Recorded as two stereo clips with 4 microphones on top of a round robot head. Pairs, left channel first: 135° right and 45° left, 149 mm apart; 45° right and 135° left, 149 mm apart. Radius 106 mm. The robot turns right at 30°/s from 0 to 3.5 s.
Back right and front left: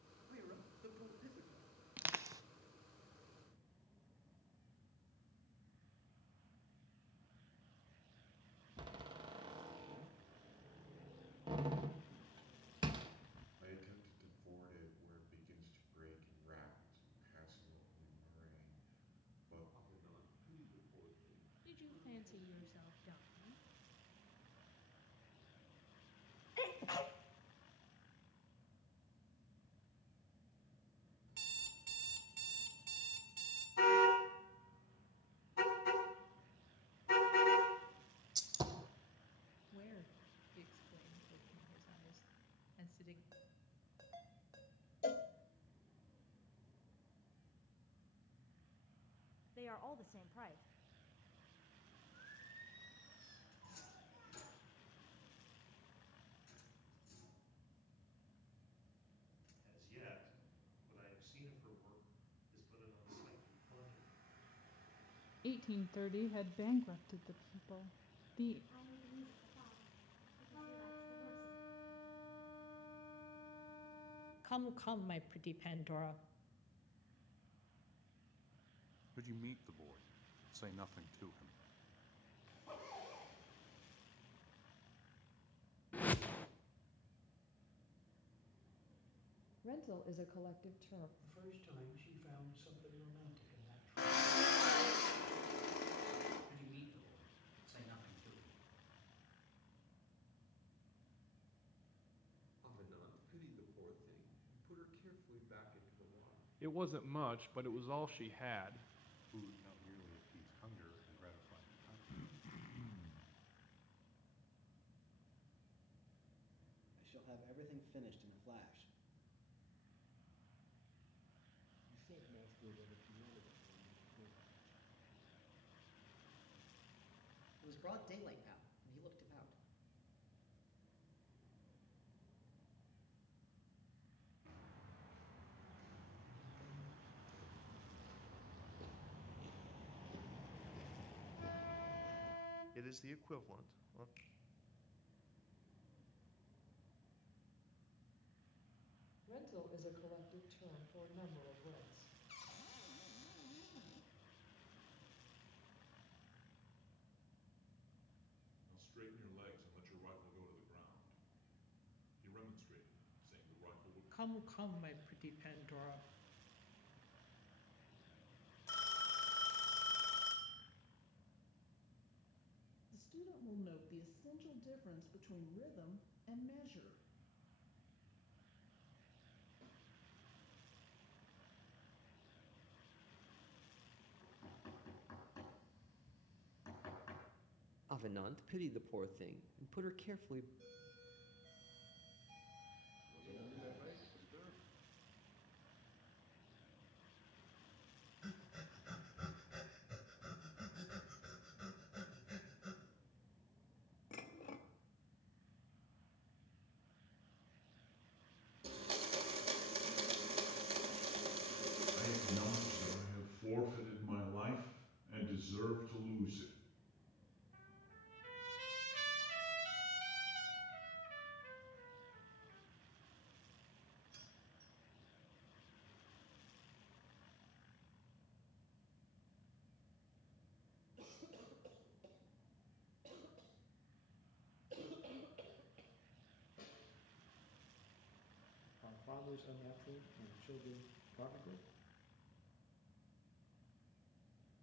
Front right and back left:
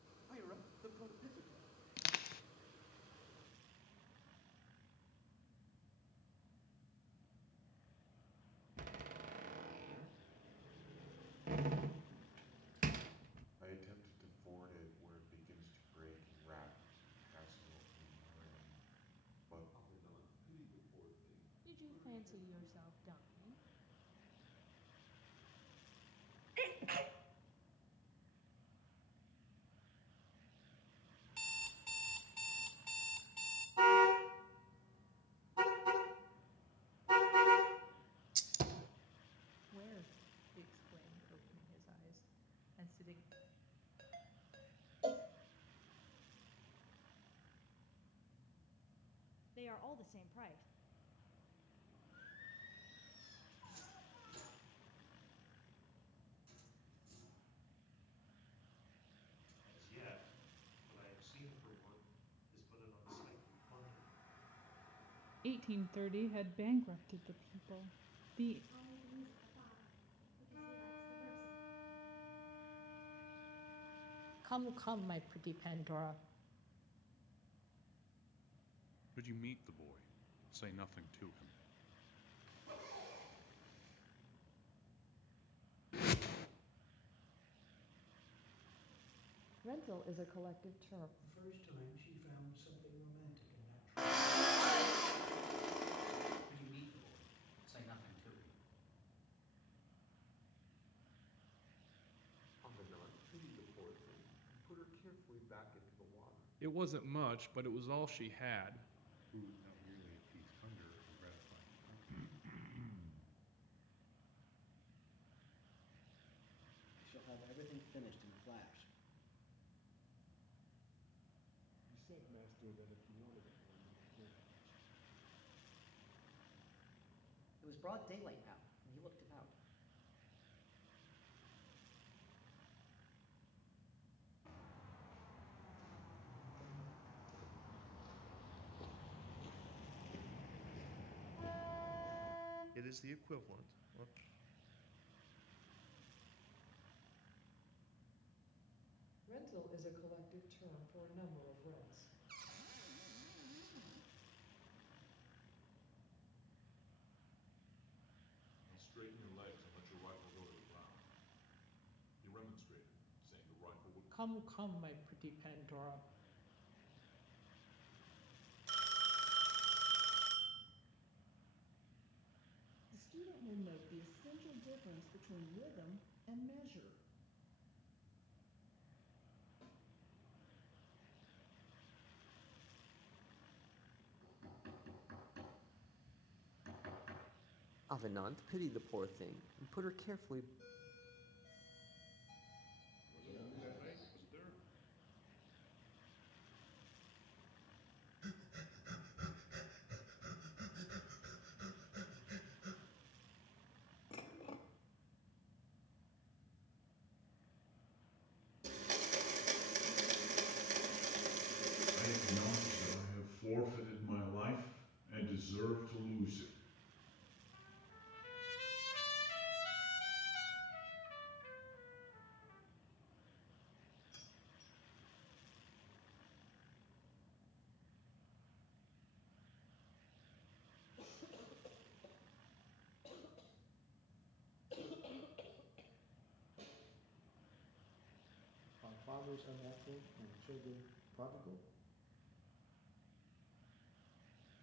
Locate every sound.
0.3 s a man speaking: 45° left, 2.5 m; by 1.7 s 90° left, 2.5 m
2.0 s crushing: 35° right, 0.6 m; by 2.4 s 25° right, 0.6 m
8.8 s a door slam: 105° left, 0.7 m
13.6 s a man speaking: 55° left, 3.5 m
19.7 s a man speaking: straight ahead, 5.5 m
21.6 s a woman speaking: 155° right, 1.4 m
26.6 s a sneeze: 155° left, 1.1 m
31.3 s an alarm clock: 45° left, 1.8 m
33.8 s a car horn: 160° right, 6 m
38.4 s a gunshot: 110° left, 0.7 m
39.7 s a woman speaking: 150° right, 1.6 m
43.3 s a ringtone: 115° left, 1.8 m
45.0 s a cowbell: 165° right, 0.6 m
49.6 s a woman speaking: 65° right, 0.7 m
52.1 s singing: 5° left, 5.5 m
53.5 s a cupboard door: 165° right, 6 m
59.6 s a man speaking: 5° left, 7.5 m
63.1 s a toilet flushing: 35° left, 2.5 m
65.4 s a woman speaking: 165° left, 0.5 m
68.7 s a woman speaking: 175° left, 3 m
70.5 s a flute: 75° right, 1.5 m
74.4 s a woman speaking: 165° right, 0.9 m
79.2 s a man speaking: 25° right, 0.6 m
82.5 s a zipper: 145° left, 3.5 m
85.9 s a whoosh: 60° right, 0.7 m
89.6 s a woman speaking: 145° right, 1.0 m
91.2 s a man speaking: 45° right, 5.5 m
94.0 s a drill: 135° right, 2.5 m
96.5 s a man speaking: 15° left, 7.5 m
102.6 s a man speaking: 30° left, 4 m
106.6 s a man speaking: 125° left, 0.5 m
109.3 s a man speaking: 135° left, 1.9 m
112.1 s throat clearing: 175° left, 1.3 m
117.0 s a man speaking: 5° right, 2 m
121.9 s a man speaking: 85° left, 1.6 m
127.6 s a man speaking: 120° right, 2.5 m
134.4 s footsteps: 25° left, 6 m; by 142.4 s 115° right, 1.8 m
141.4 s a flute: 110° right, 1.1 m
142.8 s a man speaking: 130° left, 0.6 m
144.2 s a finger snap: 115° right, 5 m
149.3 s a woman speaking: 85° right, 3.5 m
152.3 s a cupboard door: 170° left, 1.0 m
158.7 s a man speaking: 15° left, 3.5 m
164.1 s a woman speaking: 160° right, 1.4 m
168.7 s a phone ringing: 150° left, 1.0 m
172.9 s a woman speaking: 175° right, 1.3 m
179.6 s a snare drum: 10° left, 6 m
184.2 s knocking: 155° left, 5.5 m
187.9 s a man speaking: 70° left, 0.9 m
190.6 s a doorbell: 5° left, 8 m
193.1 s a man speaking: 20° right, 1.8 m
198.2 s breathing: 130° left, 1.7 m
204.1 s dishes clattering: 100° right, 1.2 m
208.6 s a blender: 100° left, 1.3 m
211.9 s a man speaking: 10° right, 8 m
217.5 s a trumpet: 5° left, 3 m
224.1 s keys jangling: 30° left, 2.5 m
231.0 s a cough: 5° left, 1.9 m
236.6 s a snare drum: 175° right, 3 m
238.8 s a man speaking: 165° right, 2.0 m